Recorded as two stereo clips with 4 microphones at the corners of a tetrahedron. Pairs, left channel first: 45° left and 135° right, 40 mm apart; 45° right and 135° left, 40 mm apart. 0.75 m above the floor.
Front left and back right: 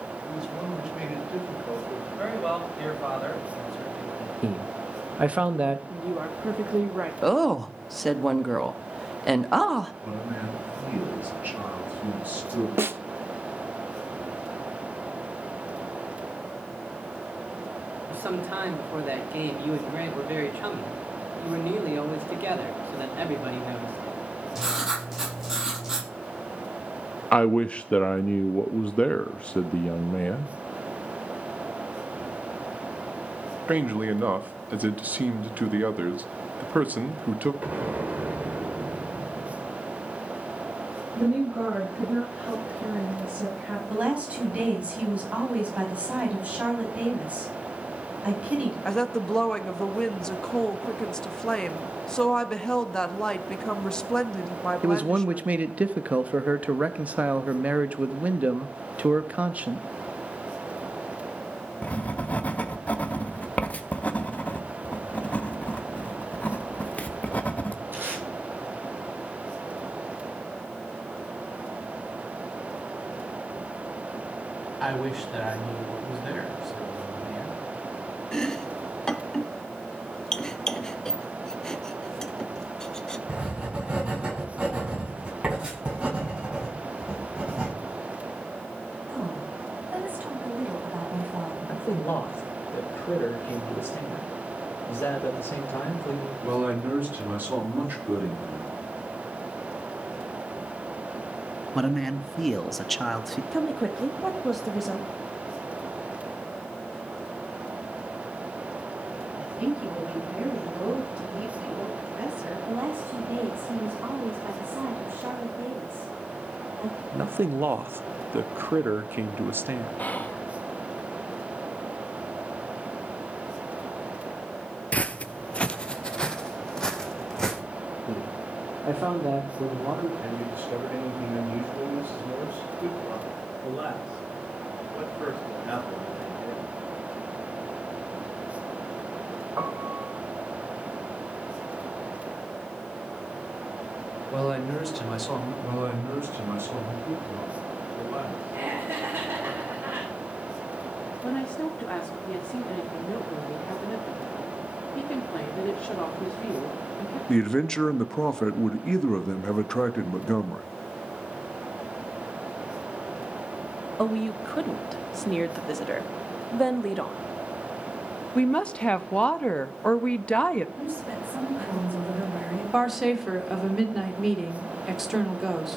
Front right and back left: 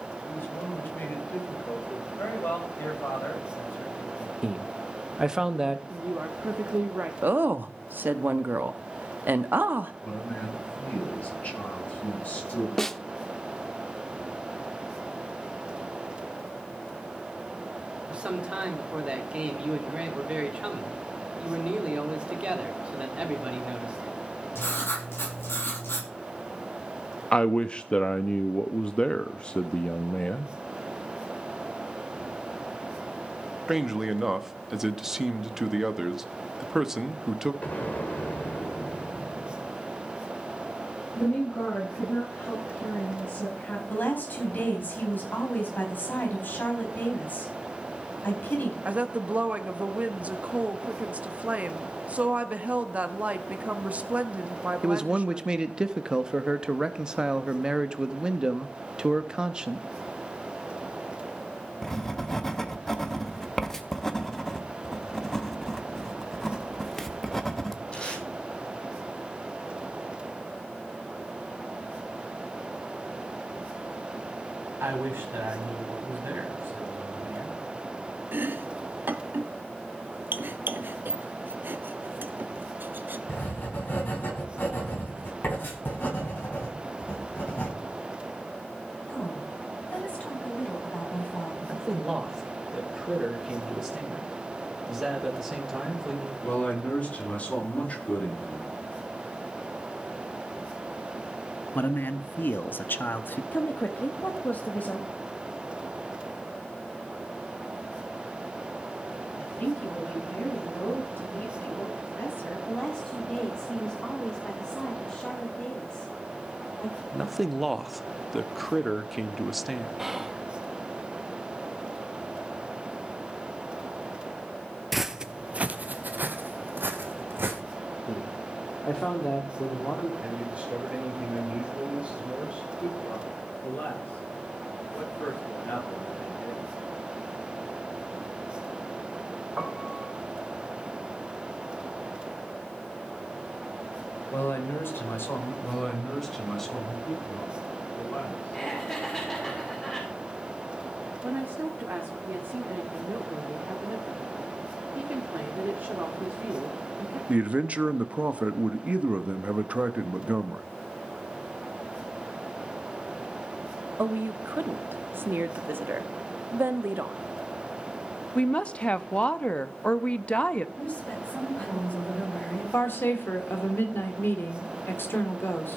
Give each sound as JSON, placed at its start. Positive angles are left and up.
{"t": 0.2, "sound": "a man speaking", "azimuth_deg": -60, "distance_m": 4.0}
{"t": 2.2, "sound": "a man speaking", "azimuth_deg": -45, "distance_m": 5.0}
{"t": 4.4, "sound": "a man speaking", "azimuth_deg": -165, "distance_m": 0.8}
{"t": 5.9, "sound": "a woman speaking", "azimuth_deg": 170, "distance_m": 0.8}
{"t": 7.2, "sound": "a woman speaking", "azimuth_deg": 130, "distance_m": 0.9}
{"t": 10.0, "sound": "a man speaking", "azimuth_deg": -90, "distance_m": 6.5}
{"t": 12.8, "sound": "a snare drum", "azimuth_deg": -125, "distance_m": 0.6}
{"t": 18.1, "sound": "a man speaking", "azimuth_deg": -165, "distance_m": 2.0}
{"t": 24.6, "sound": "writing", "azimuth_deg": -60, "distance_m": 6.5}
{"t": 27.3, "sound": "a man speaking", "azimuth_deg": 5, "distance_m": 0.5}
{"t": 33.7, "sound": "a man speaking", "azimuth_deg": -150, "distance_m": 1.0}
{"t": 37.6, "sound": "an explosion", "azimuth_deg": -90, "distance_m": 2.5}
{"t": 41.1, "sound": "a woman speaking", "azimuth_deg": -90, "distance_m": 7.0}
{"t": 43.9, "sound": "a woman speaking", "azimuth_deg": -80, "distance_m": 4.0}
{"t": 48.9, "sound": "a woman speaking", "azimuth_deg": 105, "distance_m": 1.1}
{"t": 54.8, "sound": "a man speaking", "azimuth_deg": -165, "distance_m": 0.7}
{"t": 61.8, "sound": "writing", "azimuth_deg": 30, "distance_m": 1.3}
{"t": 67.9, "sound": "tape being pulled", "azimuth_deg": -105, "distance_m": 6.5}
{"t": 74.8, "sound": "a man speaking", "azimuth_deg": 140, "distance_m": 4.5}
{"t": 78.3, "sound": "chopping", "azimuth_deg": 115, "distance_m": 0.8}
{"t": 83.3, "sound": "writing", "azimuth_deg": -75, "distance_m": 8.5}
{"t": 89.1, "sound": "a woman speaking", "azimuth_deg": -90, "distance_m": 5.5}
{"t": 91.6, "sound": "a man speaking", "azimuth_deg": 60, "distance_m": 3.5}
{"t": 96.4, "sound": "a man speaking", "azimuth_deg": -95, "distance_m": 8.0}
{"t": 101.8, "sound": "a man speaking", "azimuth_deg": -40, "distance_m": 0.8}
{"t": 103.5, "sound": "a woman speaking", "azimuth_deg": -45, "distance_m": 1.3}
{"t": 109.4, "sound": "a woman speaking", "azimuth_deg": -80, "distance_m": 7.0}
{"t": 112.7, "sound": "a woman speaking", "azimuth_deg": -110, "distance_m": 1.9}
{"t": 117.1, "sound": "a man speaking", "azimuth_deg": -135, "distance_m": 0.7}
{"t": 120.0, "sound": "whispering", "azimuth_deg": 60, "distance_m": 0.7}
{"t": 124.9, "sound": "footsteps", "azimuth_deg": 50, "distance_m": 0.8}
{"t": 128.1, "sound": "a man speaking", "azimuth_deg": -100, "distance_m": 1.8}
{"t": 130.2, "sound": "a man speaking", "azimuth_deg": -165, "distance_m": 2.0}
{"t": 132.8, "sound": "a man speaking", "azimuth_deg": -70, "distance_m": 9.0}
{"t": 139.6, "sound": "a piano", "azimuth_deg": -150, "distance_m": 1.3}
{"t": 144.3, "sound": "a man speaking", "azimuth_deg": -45, "distance_m": 3.0}
{"t": 145.6, "sound": "a man speaking", "azimuth_deg": -125, "distance_m": 4.5}
{"t": 147.0, "sound": "a man speaking", "azimuth_deg": -100, "distance_m": 8.0}
{"t": 148.5, "sound": "laughter", "azimuth_deg": -120, "distance_m": 3.0}
{"t": 151.2, "sound": "a woman speaking", "azimuth_deg": 100, "distance_m": 1.8}
{"t": 157.3, "sound": "a man speaking", "azimuth_deg": 105, "distance_m": 0.7}
{"t": 164.0, "sound": "a woman speaking", "azimuth_deg": 125, "distance_m": 0.9}
{"t": 168.3, "sound": "a woman speaking", "azimuth_deg": 0, "distance_m": 0.7}
{"t": 170.8, "sound": "a woman speaking", "azimuth_deg": -95, "distance_m": 9.0}
{"t": 172.7, "sound": "a woman speaking", "azimuth_deg": -55, "distance_m": 2.0}